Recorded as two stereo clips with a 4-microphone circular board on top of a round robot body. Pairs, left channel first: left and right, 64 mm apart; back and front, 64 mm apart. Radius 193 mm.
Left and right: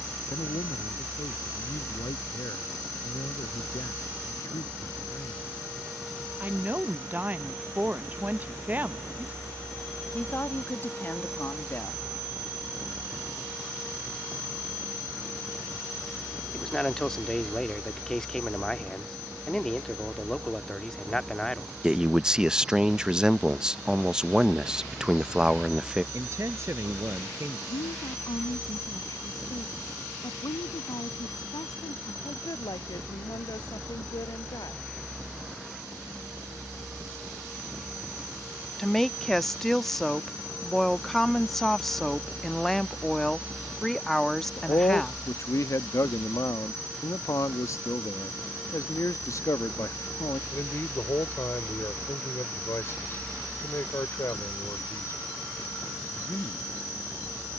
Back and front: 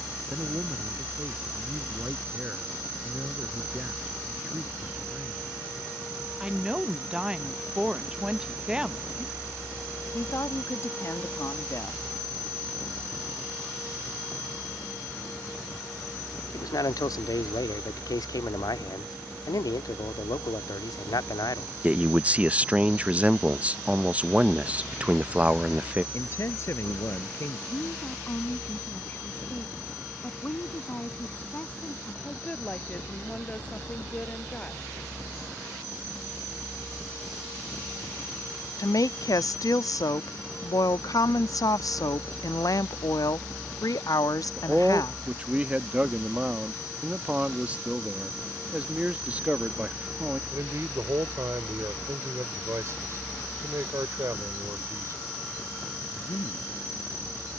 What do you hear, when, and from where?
0.3 s a man speaking: 65° left
6.4 s a woman speaking: 65° right
10.1 s a woman speaking: 140° left
16.5 s a man speaking: 170° left
21.8 s a man speaking: 30° right
26.1 s a man speaking: 135° right
27.7 s a woman speaking: 115° left
32.2 s a woman speaking: 110° left
38.8 s a woman speaking: 175° left
44.6 s a man speaking: 65° left
50.5 s a man speaking: 40° left
56.1 s a man speaking: 145° left